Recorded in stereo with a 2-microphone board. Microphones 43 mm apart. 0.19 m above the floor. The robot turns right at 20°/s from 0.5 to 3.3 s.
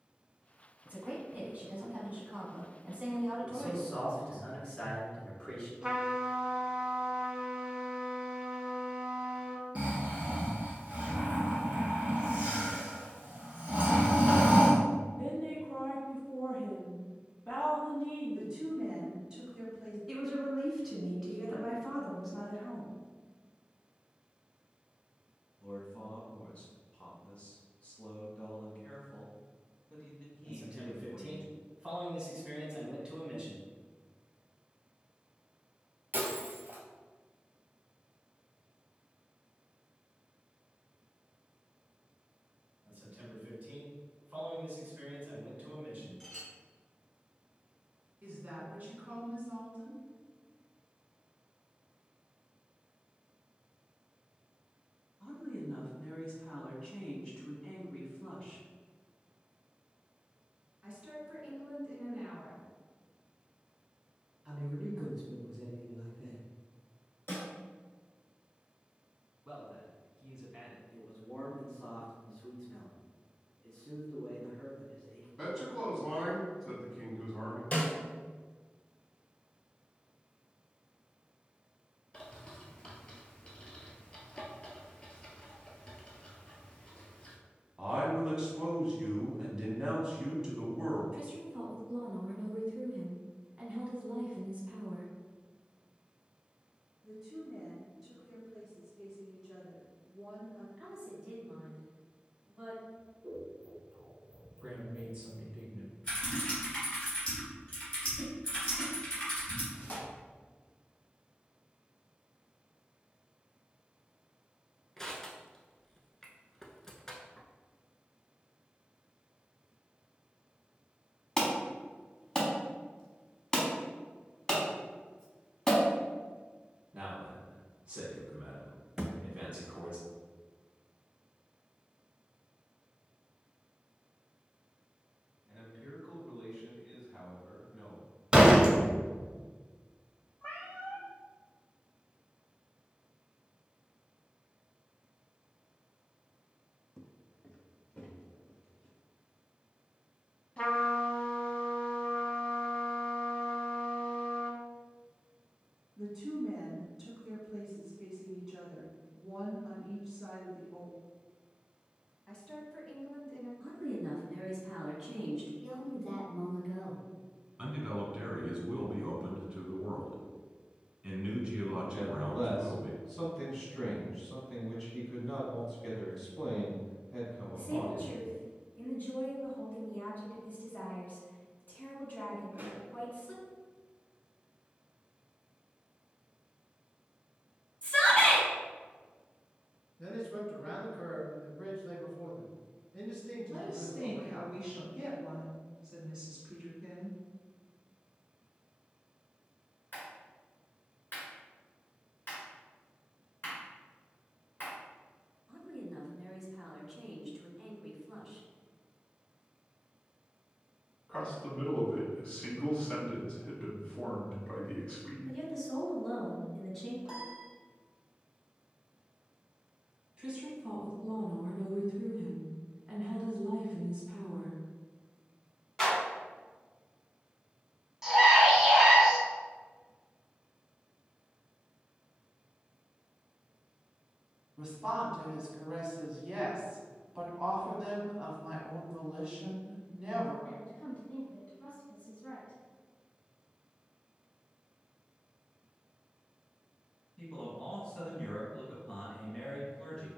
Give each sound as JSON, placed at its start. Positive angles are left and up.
{"t": 0.8, "sound": "a woman speaking", "azimuth_deg": -100, "distance_m": 1.2}
{"t": 3.4, "sound": "a man speaking", "side_deg": 30, "distance_m": 1.6}
{"t": 5.8, "sound": "a trumpet", "side_deg": -20, "distance_m": 0.7}
{"t": 9.8, "sound": "snoring", "side_deg": -35, "distance_m": 1.0}
{"t": 15.2, "sound": "a woman speaking", "side_deg": 40, "distance_m": 1.4}
{"t": 18.3, "sound": "a woman speaking", "side_deg": -20, "distance_m": 1.4}
{"t": 20.1, "sound": "a woman speaking", "side_deg": 5, "distance_m": 1.6}
{"t": 25.6, "sound": "a man speaking", "side_deg": 30, "distance_m": 1.1}
{"t": 30.4, "sound": "a man speaking", "side_deg": -20, "distance_m": 1.3}
{"t": 36.1, "sound": "breaking glass", "side_deg": -55, "distance_m": 0.8}
{"t": 42.9, "sound": "a man speaking", "side_deg": -35, "distance_m": 1.7}
{"t": 46.2, "sound": "a clink", "side_deg": 15, "distance_m": 1.4}
{"t": 48.2, "sound": "a woman speaking", "side_deg": -45, "distance_m": 1.9}
{"t": 55.2, "sound": "a woman speaking", "side_deg": 25, "distance_m": 1.6}
{"t": 60.8, "sound": "a woman speaking", "side_deg": -25, "distance_m": 1.7}
{"t": 64.5, "sound": "a man speaking", "side_deg": -15, "distance_m": 1.2}
{"t": 67.3, "sound": "a snare drum", "side_deg": 65, "distance_m": 1.7}
{"t": 69.5, "sound": "a man speaking", "side_deg": -15, "distance_m": 1.5}
{"t": 70.9, "sound": "a man speaking", "side_deg": 20, "distance_m": 1.1}
{"t": 75.4, "sound": "a man speaking", "side_deg": 10, "distance_m": 1.0}
{"t": 77.7, "sound": "a snare drum", "side_deg": 35, "distance_m": 1.2}
{"t": 82.1, "sound": "a bird", "side_deg": 25, "distance_m": 0.8}
{"t": 87.8, "sound": "a man speaking", "side_deg": -20, "distance_m": 1.0}
{"t": 91.1, "sound": "a woman speaking", "side_deg": -25, "distance_m": 1.0}
{"t": 97.0, "sound": "a woman speaking", "side_deg": 0, "distance_m": 1.3}
{"t": 100.8, "sound": "a woman speaking", "side_deg": -15, "distance_m": 1.4}
{"t": 103.0, "sound": "scissors", "side_deg": -15, "distance_m": 0.9}
{"t": 104.6, "sound": "a man speaking", "side_deg": -15, "distance_m": 1.1}
{"t": 106.0, "sound": "typing on a keyboard", "side_deg": 35, "distance_m": 1.9}
{"t": 109.7, "sound": "tearing paper", "side_deg": 45, "distance_m": 1.4}
{"t": 115.0, "sound": "crushing", "side_deg": 15, "distance_m": 0.7}
{"t": 121.4, "sound": "an alarm", "side_deg": 15, "distance_m": 0.9}
{"t": 126.9, "sound": "a man speaking", "side_deg": -30, "distance_m": 1.5}
{"t": 129.0, "sound": "a thud", "side_deg": -15, "distance_m": 0.7}
{"t": 135.5, "sound": "a man speaking", "side_deg": -5, "distance_m": 1.2}
{"t": 138.3, "sound": "a door slam", "side_deg": -20, "distance_m": 0.9}
{"t": 140.4, "sound": "a cat meowing", "side_deg": 50, "distance_m": 1.3}
{"t": 147.0, "sound": "footsteps", "side_deg": 10, "distance_m": 0.5}
{"t": 150.6, "sound": "a trumpet", "side_deg": 30, "distance_m": 0.6}
{"t": 156.0, "sound": "a woman speaking", "side_deg": -10, "distance_m": 1.4}
{"t": 162.3, "sound": "a woman speaking", "side_deg": 15, "distance_m": 1.0}
{"t": 163.6, "sound": "a woman speaking", "side_deg": 0, "distance_m": 1.5}
{"t": 165.6, "sound": "a woman speaking", "side_deg": 0, "distance_m": 1.3}
{"t": 167.6, "sound": "a man speaking", "side_deg": -15, "distance_m": 1.3}
{"t": 171.9, "sound": "a man speaking", "side_deg": 5, "distance_m": 1.9}
{"t": 177.6, "sound": "a woman speaking", "side_deg": 45, "distance_m": 1.7}
{"t": 182.5, "sound": "a pop", "side_deg": -50, "distance_m": 0.7}
{"t": 187.8, "sound": "a shout", "side_deg": 35, "distance_m": 1.4}
{"t": 190.0, "sound": "a man speaking", "side_deg": 20, "distance_m": 1.7}
{"t": 193.5, "sound": "a woman speaking", "side_deg": -20, "distance_m": 1.6}
{"t": 199.9, "sound": "a clap", "side_deg": 60, "distance_m": 1.9}
{"t": 205.5, "sound": "a woman speaking", "side_deg": -5, "distance_m": 1.0}
{"t": 211.1, "sound": "a man speaking", "side_deg": 30, "distance_m": 1.5}
{"t": 215.2, "sound": "a woman speaking", "side_deg": 10, "distance_m": 1.7}
{"t": 217.1, "sound": "a piano", "side_deg": -15, "distance_m": 1.0}
{"t": 220.2, "sound": "a woman speaking", "side_deg": -25, "distance_m": 1.5}
{"t": 225.8, "sound": "a clap", "side_deg": 15, "distance_m": 1.6}
{"t": 228.0, "sound": "a scream", "side_deg": -10, "distance_m": 1.3}
{"t": 234.6, "sound": "a woman speaking", "side_deg": -20, "distance_m": 1.0}
{"t": 240.4, "sound": "a woman speaking", "side_deg": 35, "distance_m": 1.2}
{"t": 247.2, "sound": "a man speaking", "side_deg": 20, "distance_m": 1.0}